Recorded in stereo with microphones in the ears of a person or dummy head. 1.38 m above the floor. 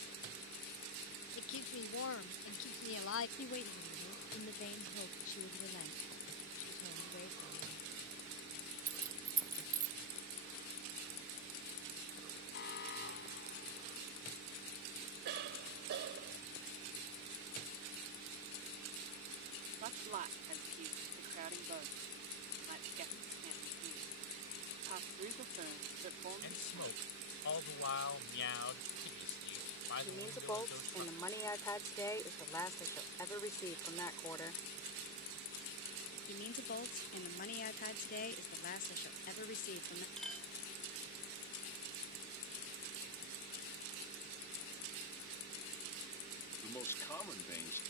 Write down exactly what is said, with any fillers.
It keeps me warm and keeps me alive. He waited a minute in the vain hope she would relent. She turned away from him. Much light had pierced the crowding boats, like scattered cannon here, passed through the ferns that formed and smoke, all the while meowed hideously by the window of those trucks. And the money I've had today is the last I shall ever receive from that quarter. He means a bolt, and the money I've had today is the last I shall ever receive from that. The most common veins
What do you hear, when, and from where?
1.4 s a woman speaking: 65° left (ahead or behind)
3.4 s a woman speaking: 45° left (ahead or behind)
8.9 s keys jangling: 20° right (ahead or behind)
12.5 s an alarm: 60° left (ahead or behind)
15.2 s a cough: 60° right (ahead or behind)
19.8 s a woman speaking: 40° right (ahead or behind)
26.4 s a man speaking: 70° left (ahead or behind)
30.1 s a woman speaking: 15° left (ahead or behind)
36.3 s a woman speaking: 45° left (ahead or behind)
40.2 s a clink: centre (ahead or behind)
46.6 s a man speaking: 15° left (ahead or behind)